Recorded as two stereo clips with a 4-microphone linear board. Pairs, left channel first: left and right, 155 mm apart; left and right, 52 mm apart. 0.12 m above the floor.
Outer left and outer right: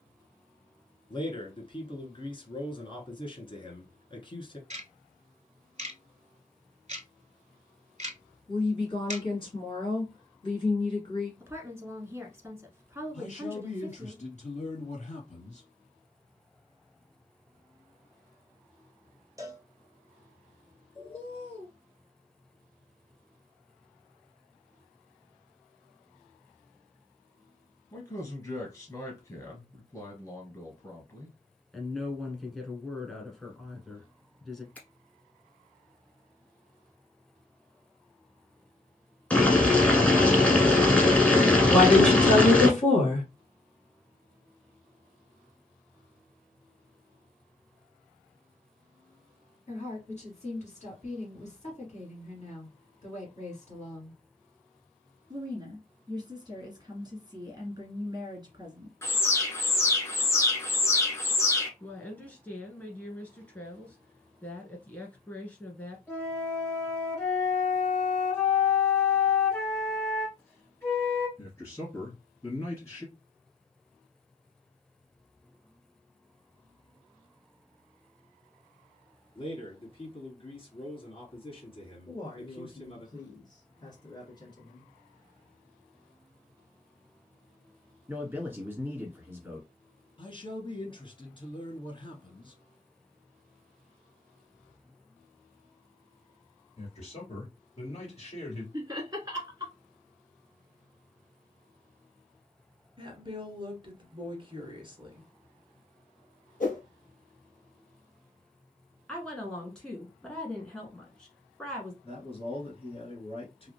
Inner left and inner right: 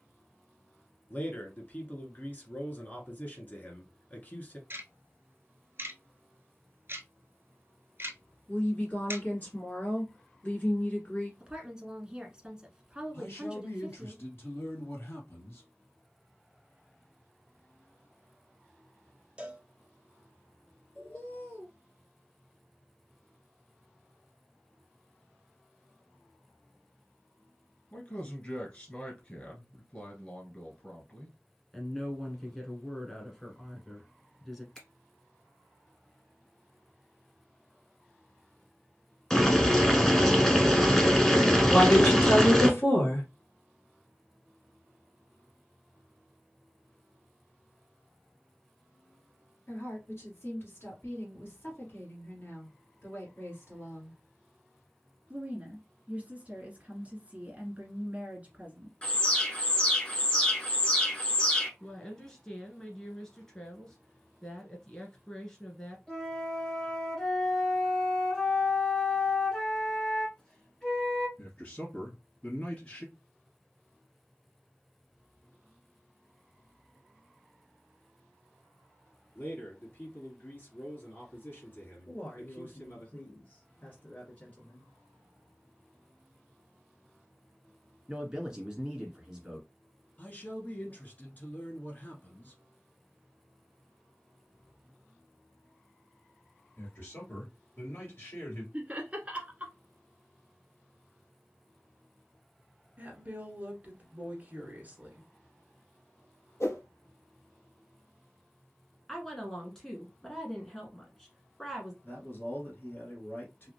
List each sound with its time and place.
1.1 s a man speaking: 35° left (ahead or behind), 1.3 m
4.7 s ticking: 55° right (ahead or behind), 0.6 m
8.5 s a woman speaking: 35° left (ahead or behind), 1.9 m
11.4 s a woman speaking: 20° right (ahead or behind), 1.1 m
13.1 s a man speaking: 55° left (ahead or behind), 2.5 m
19.4 s a cowbell: 20° right (ahead or behind), 0.9 m
20.9 s a bird: 40° left (ahead or behind), 1.9 m
27.9 s a man speaking: 20° left (ahead or behind), 1.5 m
31.7 s a woman speaking: centre (ahead or behind), 1.2 m
34.8 s a finger snap: 10° left (ahead or behind), 1.1 m
39.3 s boiling: 10° left (ahead or behind), 1.0 m
41.7 s a woman speaking: 55° left (ahead or behind), 2.5 m
49.7 s a woman speaking: 55° left (ahead or behind), 2.5 m
55.3 s a woman speaking: 30° right (ahead or behind), 1.7 m
59.0 s an alarm: 20° left (ahead or behind), 1.0 m
61.8 s a woman speaking: 10° left (ahead or behind), 1.5 m
66.1 s a flute: 15° left (ahead or behind), 1.5 m
71.4 s a man speaking: 20° left (ahead or behind), 1.9 m
79.3 s a man speaking: 40° left (ahead or behind), 2.5 m
82.1 s a man speaking: 30° left (ahead or behind), 1.7 m
88.1 s a man speaking: 10° right (ahead or behind), 1.7 m
90.2 s a man speaking: 35° left (ahead or behind), 1.2 m
96.8 s a man speaking: 45° left (ahead or behind), 2.5 m
98.7 s laughter: 25° right (ahead or behind), 1.4 m
103.0 s a woman speaking: 30° right (ahead or behind), 1.4 m
106.6 s a whoosh: 70° left (ahead or behind), 1.4 m
109.1 s a woman speaking: 5° left (ahead or behind), 1.1 m
112.0 s a man speaking: 40° left (ahead or behind), 1.6 m